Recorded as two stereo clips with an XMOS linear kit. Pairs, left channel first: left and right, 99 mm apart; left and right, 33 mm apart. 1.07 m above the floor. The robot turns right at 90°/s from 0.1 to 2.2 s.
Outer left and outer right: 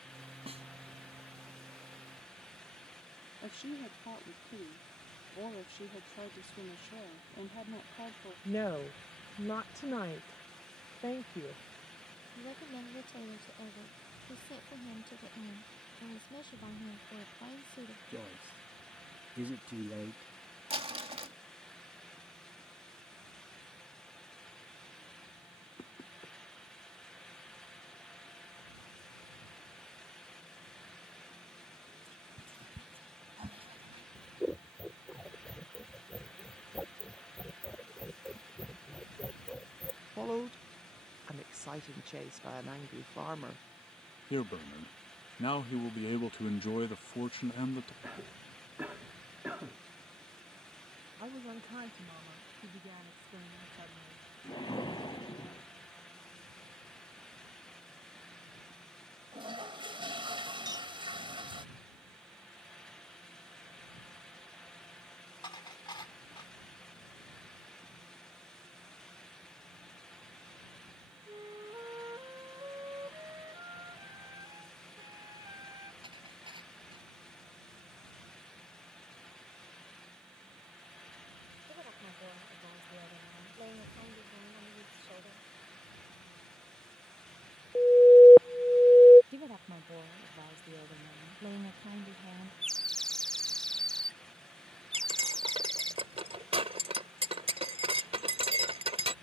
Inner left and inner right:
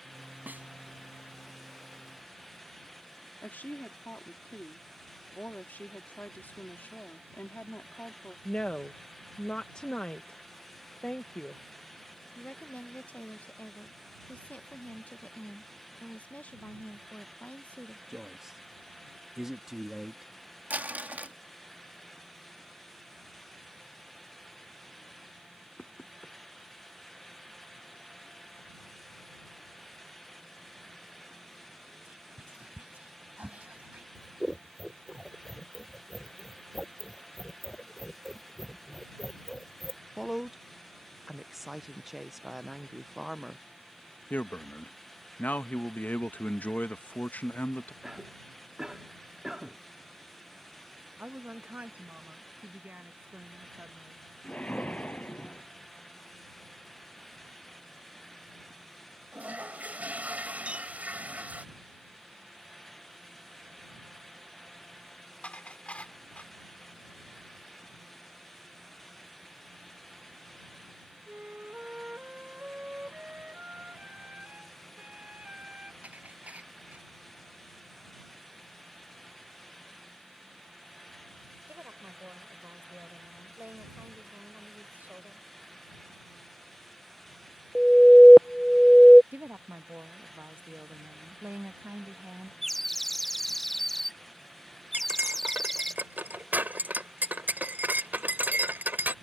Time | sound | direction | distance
0.5 | a snare drum | 80° right | ?
3.4 | a woman speaking | 75° left (ahead or behind) | ?
8.4 | a woman speaking | 30° left (ahead or behind) | ?
12.3 | a woman speaking | 50° left (ahead or behind) | ?
18.1 | a man speaking | 15° right (ahead or behind) | ?
20.7 | crumpling | 70° right (ahead or behind) | ?
25.8 | knocking | 60° left (ahead or behind) | ?
32.0 | whispering | 65° right (ahead or behind) | ?
34.1 | scissors | centre (ahead or behind) | ?
40.2 | a woman speaking | 5° right (ahead or behind) | ?
44.3 | a man speaking | 65° left (ahead or behind) | ?
48.0 | a cough | 20° right (ahead or behind) | ?
51.2 | a woman speaking | 55° right (ahead or behind) | ?
54.4 | a whoosh | 50° left (ahead or behind) | ?
59.3 | a toilet flushing | 55° right (ahead or behind) | ?
60.6 | a clink | 45° right (ahead or behind) | ?
65.4 | dishes clattering | 50° left (ahead or behind) | ?
71.3 | a flute | 40° right (ahead or behind) | ?
76.0 | dishes clattering | 55° right (ahead or behind) | ?
81.7 | a woman speaking | 85° right | ?
87.8 | an alarm | 15° left (ahead or behind) | ?
89.3 | a woman speaking | 75° right (ahead or behind) | ?
92.6 | a bird | 5° left (ahead or behind) | ?
94.9 | cutlery clinking | 85° right | ?